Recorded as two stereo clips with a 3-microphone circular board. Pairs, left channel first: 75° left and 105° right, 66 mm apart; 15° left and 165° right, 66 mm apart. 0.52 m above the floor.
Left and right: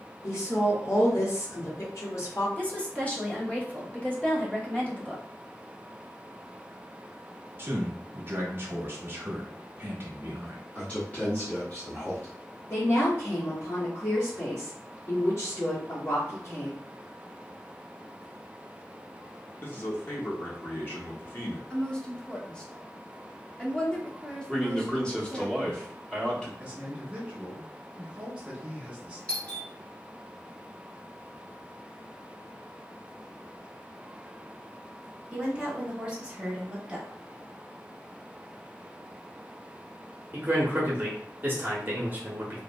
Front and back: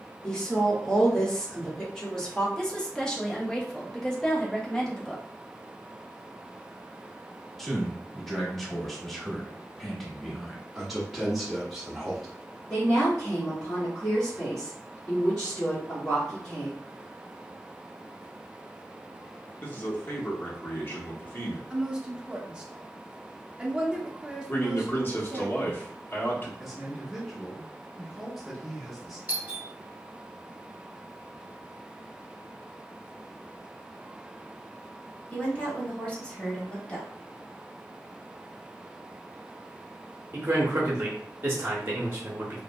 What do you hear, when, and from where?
0.2 s a woman speaking: 90° left, 1.1 m
2.6 s a woman speaking: 75° left, 0.8 m
7.6 s a man speaking: 70° right, 1.0 m
10.8 s a man speaking: 110° left, 1.3 m
12.7 s a woman speaking: 80° left, 1.2 m
19.6 s a man speaking: 50° left, 1.0 m
21.7 s a woman speaking: 135° left, 0.7 m
24.5 s a man speaking: 10° left, 0.9 m
26.6 s a man speaking: 70° right, 1.3 m
29.3 s a doorbell: 140° left, 2.0 m
35.3 s a woman speaking: 40° right, 1.1 m
40.3 s a man speaking: 140° right, 0.9 m